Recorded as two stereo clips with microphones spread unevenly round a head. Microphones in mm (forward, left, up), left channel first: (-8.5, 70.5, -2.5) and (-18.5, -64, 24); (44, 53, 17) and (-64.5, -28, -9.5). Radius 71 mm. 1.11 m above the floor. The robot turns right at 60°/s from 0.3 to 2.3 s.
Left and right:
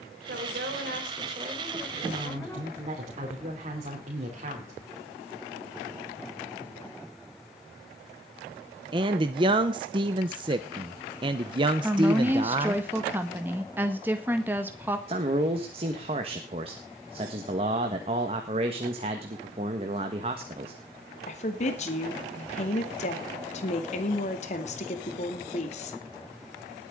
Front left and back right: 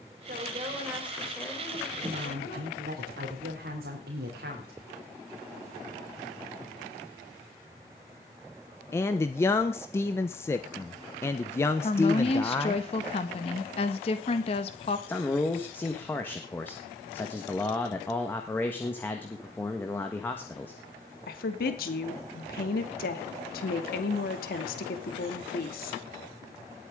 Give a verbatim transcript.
Shall we go and ask the surgeon? I need to verify if your hands are in the account. And did young Stephen sicken? And did young Stephen die? Joyful company, as different as pop. Some rules seemed harsh, of course, such as the law that all operations had to be performed in lobby hospitals. I forbid you, on pain of death, to make any more attempts to get the Golden Fleece.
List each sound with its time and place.
0.3 s a woman speaking: 110° right, 4 m; by 2.7 s 10° left, 4 m
1.9 s a woman speaking: 160° right, 3 m; by 4.7 s 135° right, 3 m
8.9 s a man speaking: 40° right, 0.8 m
11.8 s a woman speaking: 15° right, 1.7 m
15.1 s a man speaking: 45° right, 1.4 m
21.3 s a woman speaking: 50° left, 2.5 m